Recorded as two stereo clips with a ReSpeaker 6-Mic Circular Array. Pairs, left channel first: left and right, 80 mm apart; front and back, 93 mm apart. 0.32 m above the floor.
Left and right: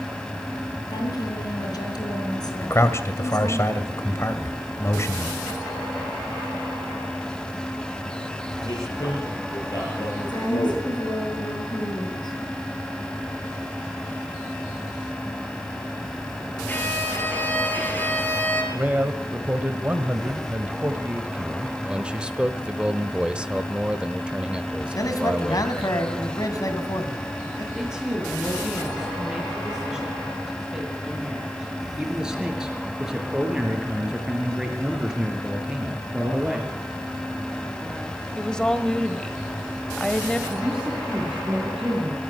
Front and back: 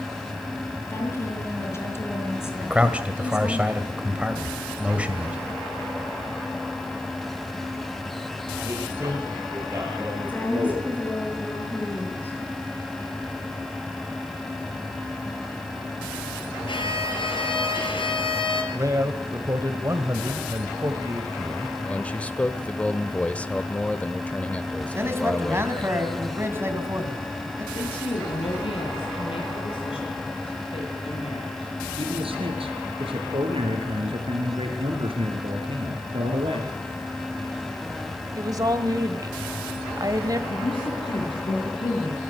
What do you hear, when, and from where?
0.9 s a woman speaking: 60° left, 4 m
2.6 s a man speaking: 110° left, 1.8 m
8.6 s a man speaking: 120° left, 6 m
10.3 s a woman speaking: 70° left, 5.5 m
16.7 s a violin: 25° left, 4 m
18.7 s a man speaking: 145° right, 1.2 m
21.8 s a man speaking: 40° right, 0.9 m
24.9 s a man speaking: 120° left, 2.5 m
27.7 s a woman speaking: 10° right, 8.5 m
32.0 s a man speaking: 170° right, 4.5 m
38.4 s a woman speaking: 165° left, 1.4 m
40.5 s a woman speaking: 10° right, 4 m